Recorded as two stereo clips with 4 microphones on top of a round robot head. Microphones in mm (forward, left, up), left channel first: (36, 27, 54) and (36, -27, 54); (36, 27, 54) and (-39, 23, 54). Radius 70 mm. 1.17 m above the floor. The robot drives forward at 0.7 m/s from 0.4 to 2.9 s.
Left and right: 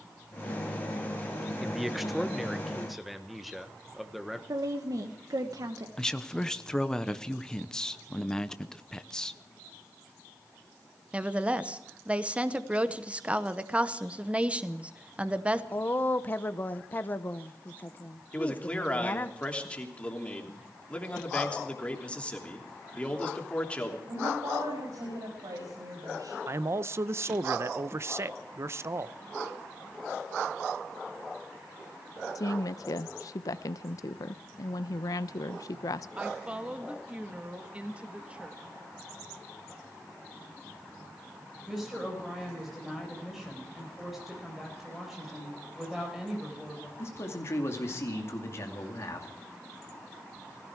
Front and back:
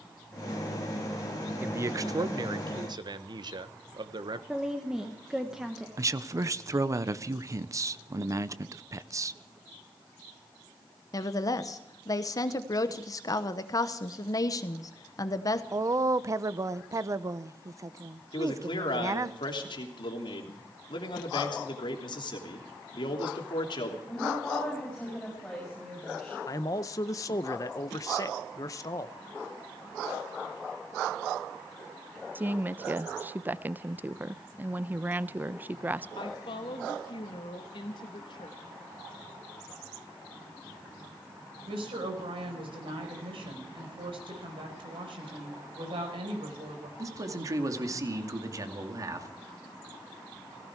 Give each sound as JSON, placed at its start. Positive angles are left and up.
{"t": 1.6, "sound": "a man speaking", "azimuth_deg": -175, "distance_m": 0.6}
{"t": 4.5, "sound": "a woman speaking", "azimuth_deg": -95, "distance_m": 1.2}
{"t": 6.0, "sound": "a man speaking", "azimuth_deg": 165, "distance_m": 0.8}
{"t": 11.1, "sound": "a woman speaking", "azimuth_deg": -25, "distance_m": 0.9}
{"t": 15.7, "sound": "a woman speaking", "azimuth_deg": 145, "distance_m": 0.9}
{"t": 18.3, "sound": "a man speaking", "azimuth_deg": 20, "distance_m": 3.0}
{"t": 24.1, "sound": "a woman speaking", "azimuth_deg": -75, "distance_m": 6.0}
{"t": 26.5, "sound": "a man speaking", "azimuth_deg": -50, "distance_m": 0.5}
{"t": 32.4, "sound": "a woman speaking", "azimuth_deg": 115, "distance_m": 0.6}
{"t": 36.2, "sound": "a woman speaking", "azimuth_deg": -20, "distance_m": 1.4}
{"t": 41.7, "sound": "a woman speaking", "azimuth_deg": 180, "distance_m": 5.0}
{"t": 47.0, "sound": "a man speaking", "azimuth_deg": 140, "distance_m": 2.5}